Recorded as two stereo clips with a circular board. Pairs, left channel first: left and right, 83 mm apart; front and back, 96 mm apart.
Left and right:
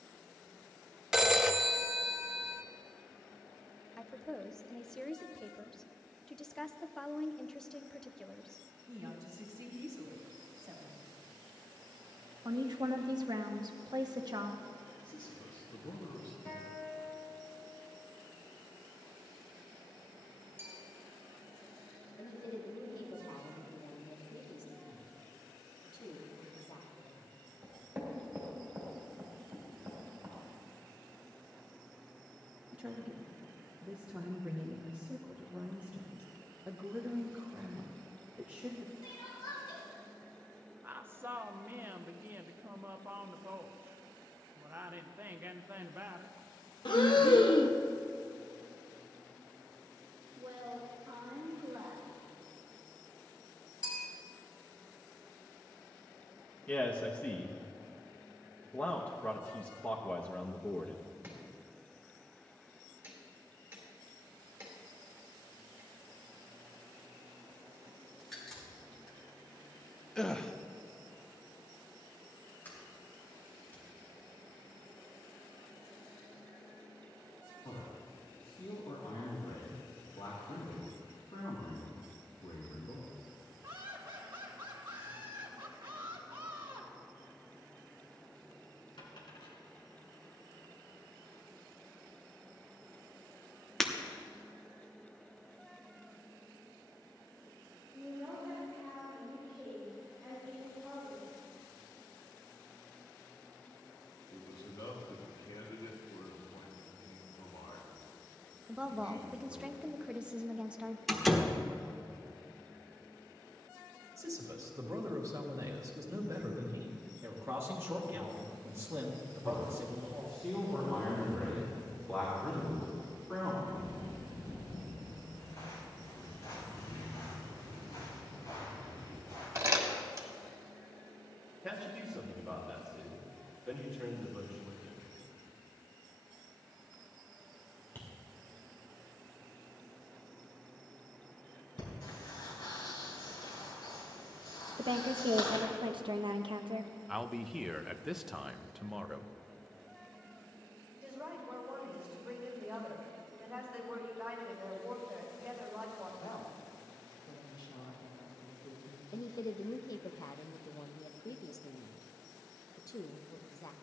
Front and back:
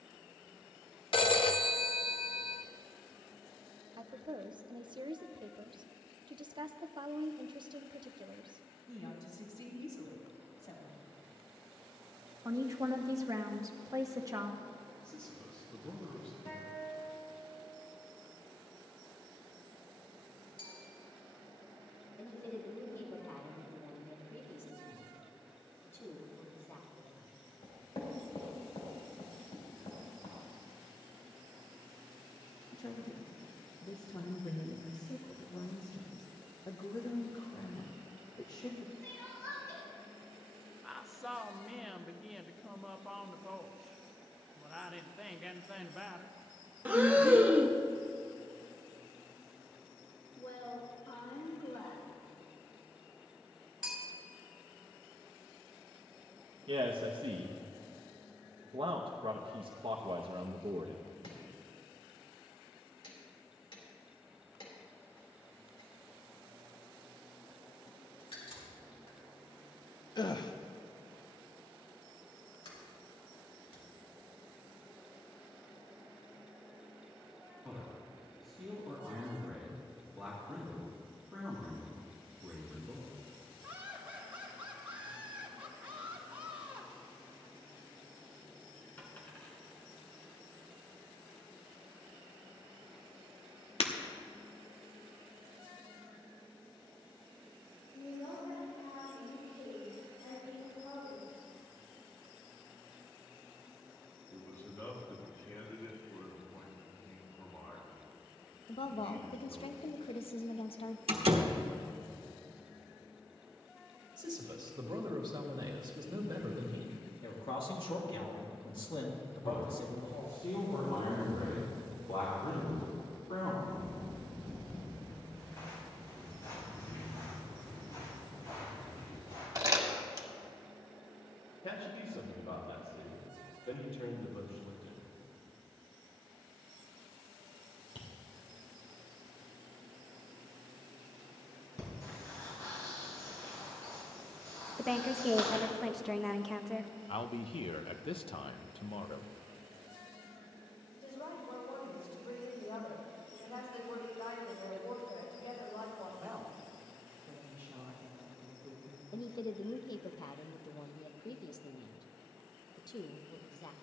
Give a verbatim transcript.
I propose, in a series of papers, to discuss the following interesting particulars. We ought to succeed easily. Seven. On each one of these rounds, place a chalk. Sisyphus, the builders. This time bringing a silk of rhinestones, a glittering crown that should have... I saw men begin to come up on the porch, but I didn't think anything about it. Well, I'm glad. Yes, I see. Blount brought a piece clockwise around the board. Ugh. Color. Steel or iron gray, black brindle, brown brindle, gray brindle. You know that how you came and we proposed. It was enough that the candidate for appointment came from Ireland. Above all, we can strengthen the criticism against our... Sisyphus, the brother of Salmoneus, was no better than he. They were crossing Short Gallery when Slim departed to signal the halt. Steel or iron gray, black brindle, brown brindle. Can't you do something about that, Sid? Then he turned to Butch Lincoln. The banker's gaze never flinched during that encounter. I'll be here at this time tomorrow. Tis right where one is to bring in the other, and as they were united in their warfare together like one. Well, and he fitted the new paper pattern with the one he had previously made. The two were exact.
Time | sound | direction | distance
1.1 | a phone ringing | 10° right | 0.6 m
4.0 | a woman speaking | 170° left | 0.5 m
8.9 | a woman speaking | 45° right | 2.5 m
12.4 | a woman speaking | 125° right | 1.0 m
15.0 | a man speaking | 80° left | 1.6 m
16.4 | a guitar | 20° left | 4 m
20.6 | a bell | 30° right | 4 m
22.2 | a woman speaking | 65° left | 2.5 m
27.6 | knocking | 30° right | 3.5 m
32.7 | a woman speaking | 25° right | 0.9 m
39.0 | crying | 65° left | 4 m
40.8 | a woman speaking | 95° right | 0.7 m
46.9 | breathing | 105° left | 0.7 m
50.4 | a woman speaking | 40° right | 1.7 m
53.8 | a bell | 95° left | 3.5 m
56.7 | a man speaking | 155° left | 0.8 m
61.2 | chopping | 25° right | 3 m
68.2 | a crack | straight ahead | 3.5 m
70.2 | a gasp | 10° left | 0.6 m
72.6 | a sliding door | 25° left | 3 m
77.6 | a man speaking | 85° left | 2.5 m
83.6 | laughter | 110° right | 1.7 m
89.0 | a dropped coin | 70° left | 3 m
93.8 | breaking glass | 5° left | 1.0 m
97.9 | a woman speaking | 5° left | 5 m
104.3 | a man speaking | 65° left | 3 m
108.7 | a woman speaking | 15° right | 0.8 m
111.1 | a door slam | straight behind | 1.1 m
114.2 | a man speaking | 140° right | 1.6 m
117.2 | a man speaking | 35° right | 2 m
119.4 | a man speaking | 10° left | 2.5 m
123.6 | footsteps | 60° left | 5 m
129.6 | crumpling | 135° right | 1.5 m
131.6 | a man speaking | 10° right | 2 m
137.9 | tapping | 25° left | 2.5 m
141.8 | breathing | 60° left | 4 m
144.8 | a woman speaking | 90° right | 0.7 m
147.1 | a man speaking | 5° right | 0.5 m
151.0 | a woman speaking | 20° right | 4.5 m
156.2 | a woman speaking | 115° left | 2 m
159.1 | a woman speaking | 45° left | 0.6 m